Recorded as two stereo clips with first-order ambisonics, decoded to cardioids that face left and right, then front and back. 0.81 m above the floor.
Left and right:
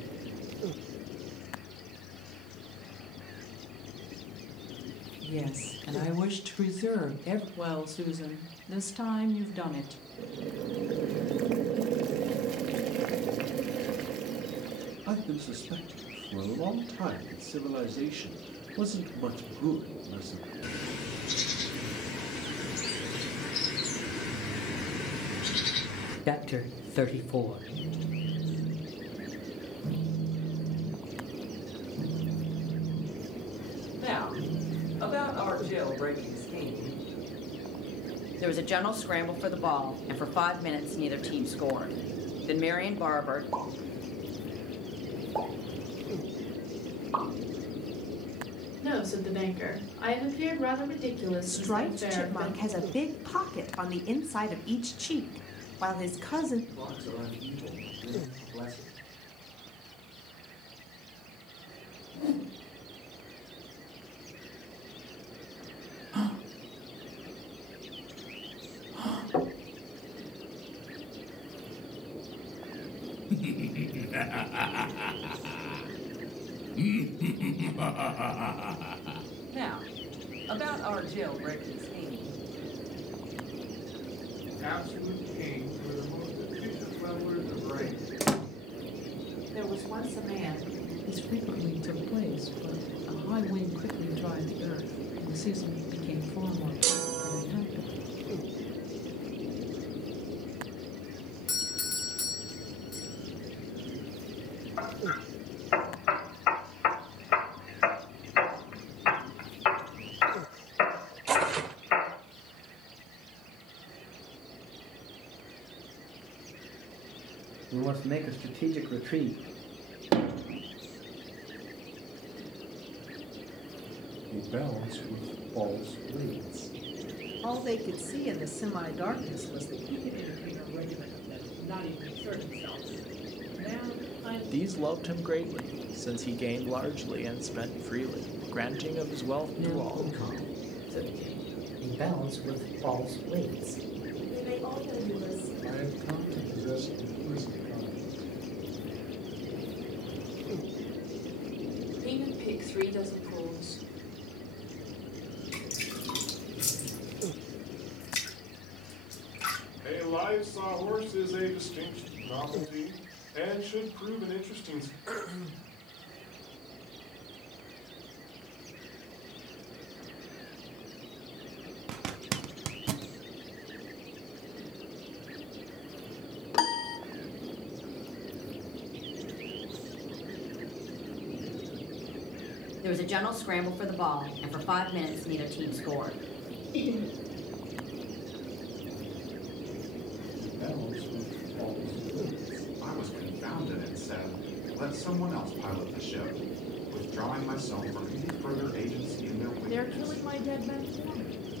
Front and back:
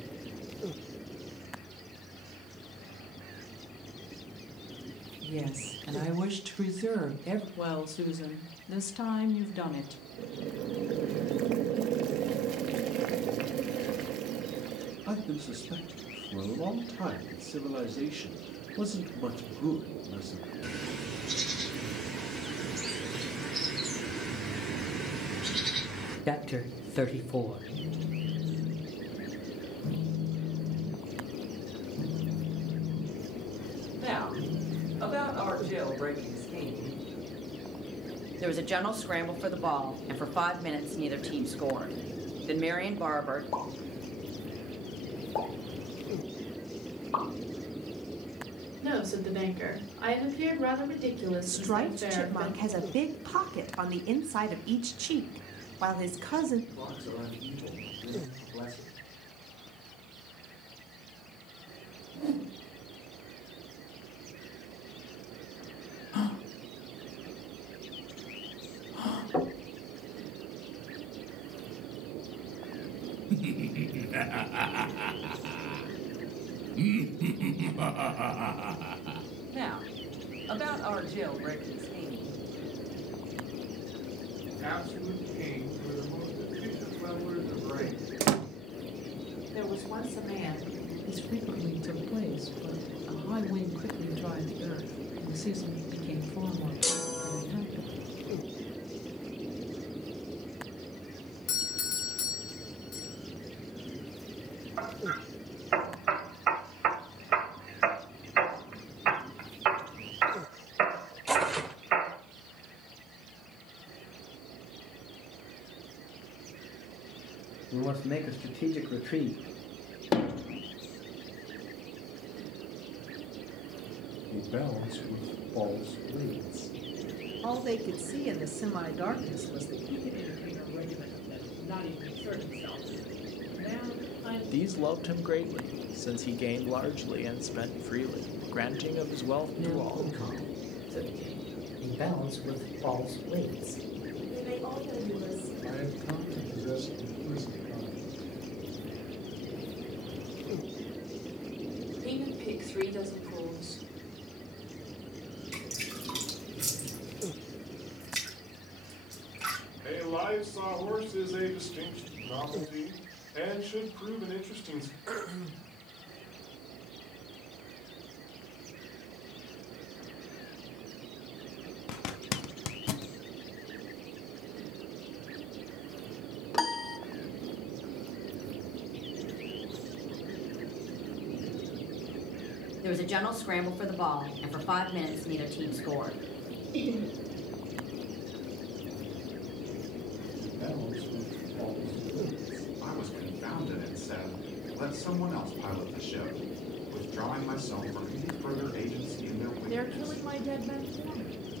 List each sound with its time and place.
5.2 s a woman speaking: 105° left, 1.3 m
7.6 s a woman speaking: 20° left, 1.1 m
10.2 s boiling: 135° right, 0.5 m
15.1 s a man speaking: 110° right, 1.1 m
20.6 s a bird: 95° left, 2.5 m
26.3 s a man speaking: 75° left, 0.9 m
27.7 s a phone buzzing: 20° left, 1.7 m
34.0 s a woman speaking: 85° left, 4.5 m
38.4 s a woman speaking: 105° left, 1.0 m
43.5 s a pop: 15° right, 2.5 m
48.8 s a woman speaking: 135° left, 3 m
51.5 s a woman speaking: 165° left, 1.1 m
56.7 s a man speaking: 20° left, 2.5 m
62.1 s a whoosh: 100° left, 2 m
66.1 s a gasp: 15° right, 1.9 m
69.3 s knocking: 65° left, 2.5 m
73.3 s laughter: 150° left, 0.9 m
79.5 s a woman speaking: 140° right, 1.4 m
84.6 s a man speaking: 120° left, 2.5 m
88.2 s a door slam: straight behind, 0.8 m
89.5 s a woman speaking: 5° right, 2.5 m
91.1 s a woman speaking: 70° left, 1.3 m
96.8 s a chime: 75° right, 1.0 m
101.5 s a doorbell: 30° left, 1.4 m
104.8 s hammering: 125° left, 2.0 m
111.3 s tearing paper: 105° right, 0.5 m
117.7 s a man speaking: 45° right, 0.9 m
120.1 s hammering: 60° right, 1.0 m
124.3 s a man speaking: 5° right, 1.1 m
127.4 s a woman speaking: 170° left, 0.9 m
129.9 s a woman speaking: 35° right, 1.2 m
134.5 s a man speaking: 5° right, 0.6 m
139.6 s a man speaking: 95° left, 2.5 m
141.8 s a man speaking: 20° right, 2.5 m
144.3 s a woman speaking: 80° left, 4 m
145.6 s a man speaking: 100° right, 1.8 m
152.0 s a woman speaking: 90° left, 2.5 m
155.5 s dripping: 95° left, 4 m
159.8 s a man speaking: 85° left, 4 m
165.1 s throat clearing: 175° left, 1.1 m
171.9 s a zipper: 40° right, 0.6 m
176.5 s a piano: 75° left, 0.5 m
182.8 s a woman speaking: 50° left, 2 m
186.7 s laughter: 125° left, 1.2 m
190.4 s a man speaking: 95° left, 2 m
192.8 s a man speaking: 35° left, 2.5 m
199.7 s a woman speaking: 115° left, 0.8 m